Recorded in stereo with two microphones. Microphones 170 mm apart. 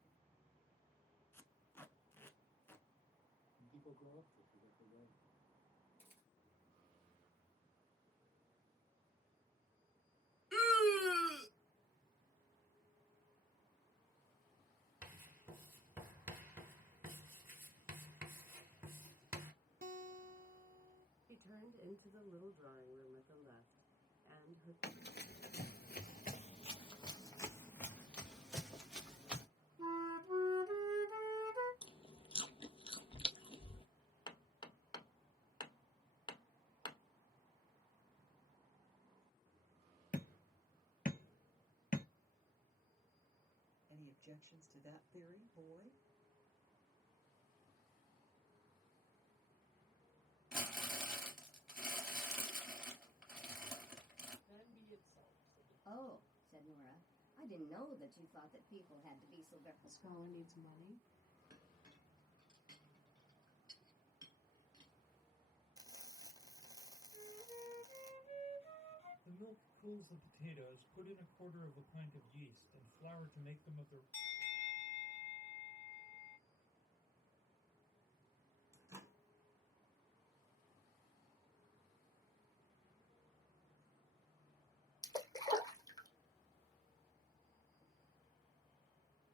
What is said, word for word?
Un tipo grosso, si vede bene. She turned into the little drawing room at the left, and her... Any objections to that theory, boy? Oh, said Nora. I didn't know that you thought that people had to be so very... The scholar needs money. The milk cools the potatoes, put in a quarter of a pint of yeast, and flour to make them of the...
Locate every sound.
1.3 s tape being pulled: 10° left (ahead or behind), 0.6 m
3.6 s a man speaking: 35° left (ahead or behind), 1.6 m
6.0 s a camera shutter: 10° right (ahead or behind), 1.6 m
10.5 s a scream: centre (ahead or behind), 1.4 m
15.0 s writing: 10° right (ahead or behind), 1.3 m
19.8 s a guitar: 60° right (ahead or behind), 0.5 m
21.3 s a woman speaking: 15° right (ahead or behind), 1.1 m
24.8 s running footsteps: 85° left, 1.1 m; by 29.4 s 5° right (ahead or behind), 2 m
29.8 s a flute: 25° right (ahead or behind), 0.8 m
31.8 s chewing: 30° left (ahead or behind), 0.5 m
34.3 s hammering: 25° left (ahead or behind), 0.7 m
40.1 s hammering: 60° left (ahead or behind), 0.8 m
43.9 s a woman speaking: 20° right (ahead or behind), 1.8 m
50.5 s crumpling: centre (ahead or behind), 2.5 m
54.5 s a woman speaking: 10° left (ahead or behind), 2.5 m
55.9 s a woman speaking: 20° left (ahead or behind), 1.6 m
59.8 s a woman speaking: 15° left (ahead or behind), 2.5 m
61.5 s a clink: 25° right (ahead or behind), 1.4 m
65.8 s frying: 20° right (ahead or behind), 0.7 m
67.1 s a flute: 35° left (ahead or behind), 1.8 m
69.2 s a man speaking: 50° left (ahead or behind), 1.9 m
74.1 s a bell: 15° left (ahead or behind), 2 m
78.7 s a microwave: 15° right (ahead or behind), 1.0 m
85.0 s a splash: 25° left (ahead or behind), 1.0 m